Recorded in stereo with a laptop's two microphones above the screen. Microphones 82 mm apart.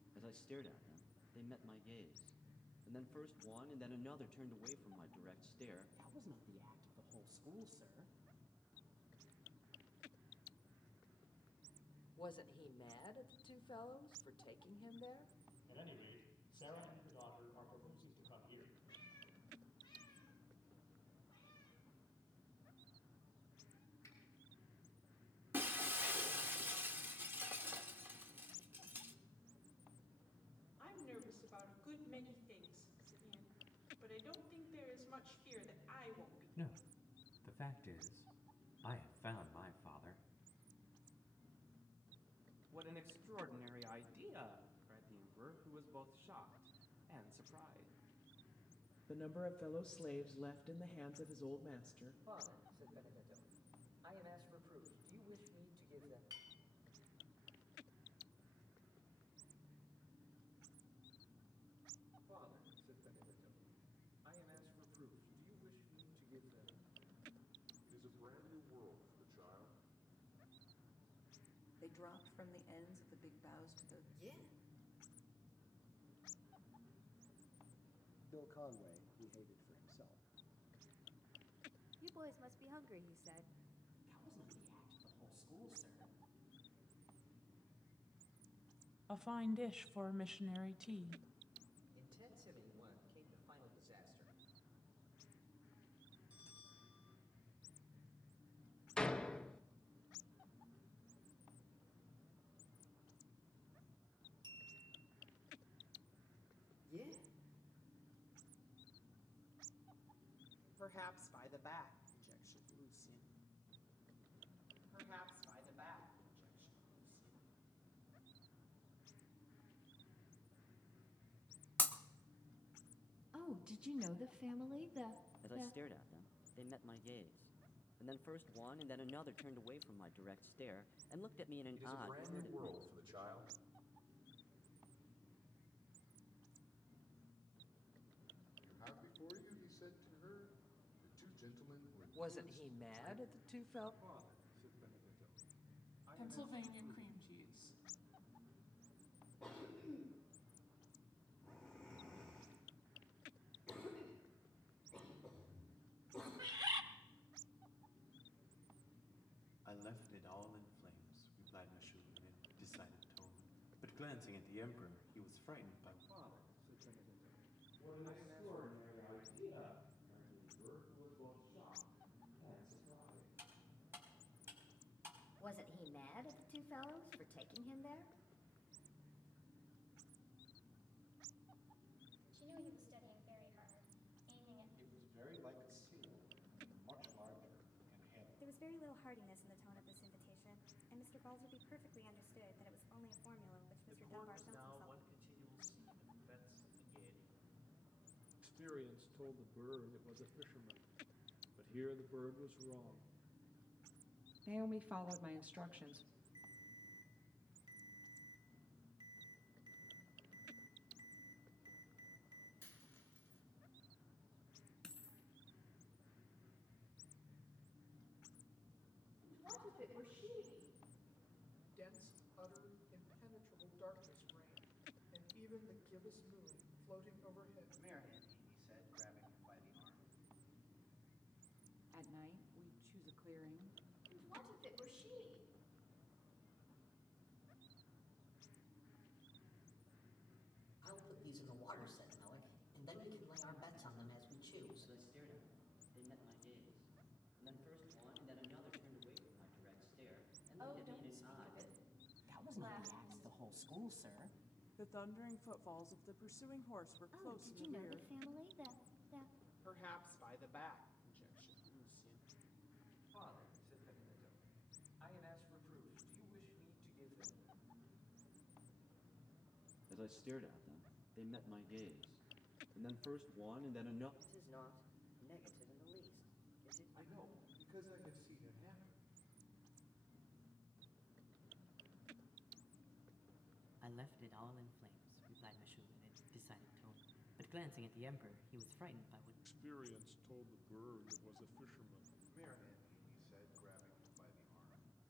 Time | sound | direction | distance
0.1 | a man speaking | 10° left (ahead or behind) | 1.2 m
6.0 | a woman speaking | 50° right (ahead or behind) | 1.2 m
12.2 | a woman speaking | 80° left | 0.9 m
15.7 | a man speaking | 70° left (ahead or behind) | 7 m
18.9 | a cat meowing | 70° left (ahead or behind) | 2 m
24.0 | a finger snap | 40° left (ahead or behind) | 5 m
25.5 | breaking glass | 25° right (ahead or behind) | 0.9 m
30.8 | a woman speaking | 10° left (ahead or behind) | 6.5 m
36.6 | a man speaking | 30° left (ahead or behind) | 0.8 m
42.7 | a man speaking | 30° right (ahead or behind) | 1.3 m
49.1 | a woman speaking | 10° left (ahead or behind) | 1.2 m
52.3 | a man speaking | 65° right (ahead or behind) | 4 m
56.3 | a clink | 55° right (ahead or behind) | 1.5 m
62.3 | a man speaking | 65° right (ahead or behind) | 4.5 m
67.8 | a man speaking | 85° right | 3 m
71.8 | a woman speaking | 40° left (ahead or behind) | 1.5 m
74.1 | a man speaking | centre (ahead or behind) | 4 m
78.3 | a man speaking | 40° left (ahead or behind) | 0.8 m
82.0 | a woman speaking | 40° right (ahead or behind) | 0.5 m
84.1 | a woman speaking | 5° right (ahead or behind) | 9 m
89.1 | a woman speaking | 5° right (ahead or behind) | 0.6 m
92.0 | a man speaking | 80° right | 4 m
96.3 | a bell | 15° right (ahead or behind) | 4 m
99.0 | a door slam | 10° left (ahead or behind) | 0.8 m
104.4 | a clink | 65° right (ahead or behind) | 2.5 m
106.8 | a man speaking | 35° right (ahead or behind) | 2.5 m
110.8 | a woman speaking | 35° left (ahead or behind) | 1.1 m
114.9 | a woman speaking | 25° right (ahead or behind) | 8 m
121.8 | breaking glass | 25° left (ahead or behind) | 1.0 m
123.3 | a woman speaking | 10° right (ahead or behind) | 1.4 m
125.4 | a man speaking | 25° left (ahead or behind) | 0.5 m
131.8 | a man speaking | 90° right | 4 m
138.6 | a man speaking | 45° left (ahead or behind) | 4 m
142.2 | a woman speaking | 5° left (ahead or behind) | 1.1 m
144.0 | a man speaking | 50° right (ahead or behind) | 3 m
146.2 | a woman speaking | 75° left (ahead or behind) | 2 m
149.4 | a cough | 10° left (ahead or behind) | 4.5 m
156.4 | a bird | 55° right (ahead or behind) | 1.2 m
159.7 | a man speaking | 40° left (ahead or behind) | 1.8 m
166.1 | a man speaking | 45° right (ahead or behind) | 2.0 m
167.8 | a man speaking | 70° left (ahead or behind) | 9.5 m
173.4 | cutlery clinking | 30° right (ahead or behind) | 4.5 m
175.4 | a woman speaking | 20° left (ahead or behind) | 1.7 m
182.3 | a woman speaking | 60° right (ahead or behind) | 6 m
184.8 | a man speaking | 35° right (ahead or behind) | 7.5 m
188.4 | a woman speaking | 30° left (ahead or behind) | 1.7 m
193.9 | a man speaking | 20° right (ahead or behind) | 5 m
198.4 | a man speaking | 15° right (ahead or behind) | 1.2 m
204.5 | a woman speaking | 15° right (ahead or behind) | 1.0 m
206.3 | a ringtone | 60° right (ahead or behind) | 1.2 m
212.6 | a dropped coin | 30° left (ahead or behind) | 4 m
214.8 | a dropped coin | 10° left (ahead or behind) | 1.9 m
219.2 | a woman speaking | 20° right (ahead or behind) | 5 m
221.8 | a woman speaking | 20° left (ahead or behind) | 4 m
227.8 | a man speaking | 10° right (ahead or behind) | 6.5 m
231.9 | a woman speaking | 35° right (ahead or behind) | 1.7 m
234.1 | a woman speaking | 5° right (ahead or behind) | 8 m
240.8 | a man speaking | 60° left (ahead or behind) | 4.5 m
244.8 | a man speaking | 10° right (ahead or behind) | 8 m
250.6 | a woman speaking | 45° right (ahead or behind) | 6 m
252.3 | a woman speaking | 45° right (ahead or behind) | 1.1 m
254.8 | a woman speaking | 35° left (ahead or behind) | 0.8 m
257.1 | a woman speaking | 20° right (ahead or behind) | 1.8 m
259.6 | a woman speaking | 20° left (ahead or behind) | 2 m
263.1 | a man speaking | 10° left (ahead or behind) | 7.5 m
269.9 | a man speaking | 10° right (ahead or behind) | 1.4 m
274.2 | a man speaking | 25° left (ahead or behind) | 2.5 m
276.9 | a man speaking | 75° right (ahead or behind) | 3.5 m
283.8 | a man speaking | 25° right (ahead or behind) | 0.9 m
289.4 | a man speaking | centre (ahead or behind) | 0.9 m
292.3 | a man speaking | 10° left (ahead or behind) | 6 m